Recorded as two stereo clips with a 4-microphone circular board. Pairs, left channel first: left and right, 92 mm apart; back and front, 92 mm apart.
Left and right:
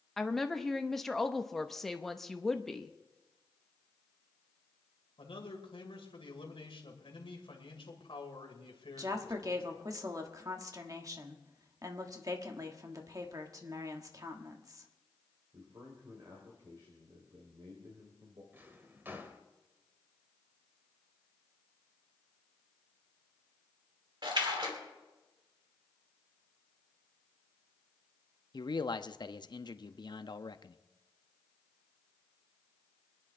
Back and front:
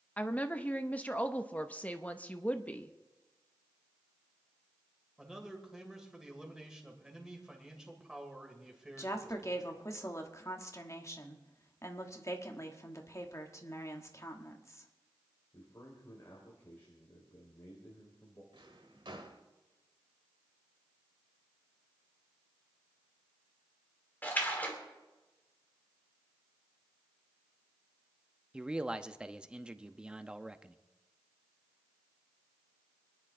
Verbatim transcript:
I remember hearing Mister Oglethorpe say once you would be. Jasper gave a whistle of consternation and looked vacantly from the paper to Marian's countenance. He realizes that he has injured you beyond all reckoning.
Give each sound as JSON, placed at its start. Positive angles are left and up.
{"t": 0.2, "sound": "a woman speaking", "azimuth_deg": 170, "distance_m": 0.7}
{"t": 5.2, "sound": "a man speaking", "azimuth_deg": 80, "distance_m": 2.5}
{"t": 9.0, "sound": "a woman speaking", "azimuth_deg": -130, "distance_m": 1.5}
{"t": 15.5, "sound": "a man speaking", "azimuth_deg": -125, "distance_m": 3.0}
{"t": 18.5, "sound": "a drawer", "azimuth_deg": -25, "distance_m": 1.6}
{"t": 24.2, "sound": "a splash", "azimuth_deg": -110, "distance_m": 2.5}
{"t": 28.5, "sound": "a man speaking", "azimuth_deg": 80, "distance_m": 0.7}